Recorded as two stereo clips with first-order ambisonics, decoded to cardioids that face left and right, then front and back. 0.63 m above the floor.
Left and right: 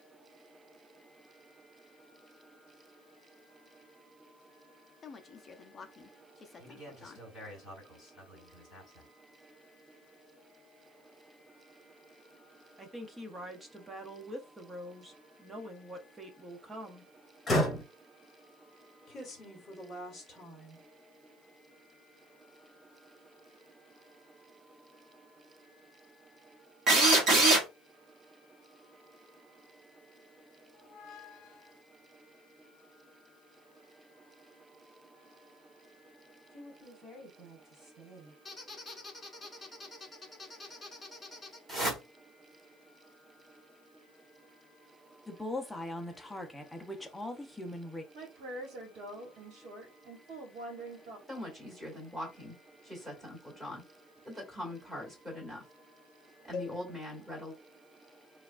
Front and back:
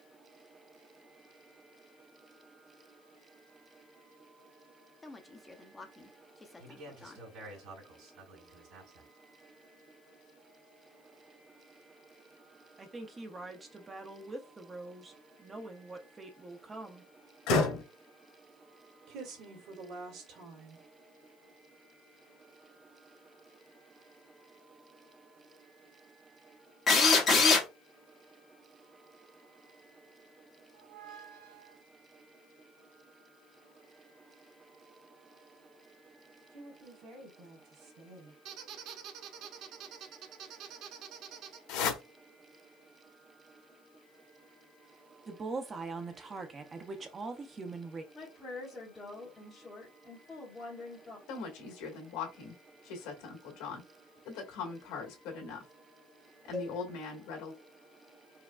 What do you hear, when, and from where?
5.0 s a woman speaking: 65° left, 0.5 m
6.6 s a man speaking: 160° right, 2.5 m
12.8 s a woman speaking: 140° right, 0.6 m
17.5 s a door slam: 15° left, 1.8 m
19.1 s a woman speaking: 160° left, 2.5 m
26.9 s a drill: 55° right, 1.4 m
30.7 s a squeak: 145° left, 0.6 m
36.5 s a woman speaking: 145° right, 1.9 m
38.5 s a squeak: 170° left, 0.8 m
41.7 s a whoosh: 15° right, 1.3 m
45.3 s a woman speaking: 170° left, 0.5 m
48.1 s a woman speaking: 75° right, 1.5 m
51.3 s a woman speaking: 5° right, 1.8 m
56.5 s a cowbell: 90° left, 0.9 m